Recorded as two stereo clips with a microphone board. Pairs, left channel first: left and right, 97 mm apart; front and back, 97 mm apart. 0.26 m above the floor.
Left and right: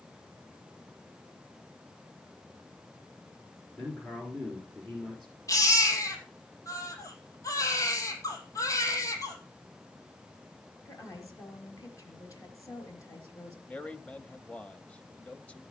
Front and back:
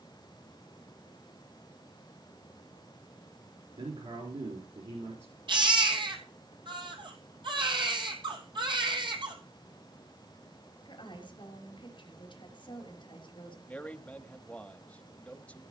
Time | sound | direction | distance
3.8 | a man speaking | 170° left | 4 m
5.5 | a baby crying | 145° left | 3 m
10.8 | a woman speaking | 35° left | 4.5 m
13.7 | a man speaking | 45° left | 1.0 m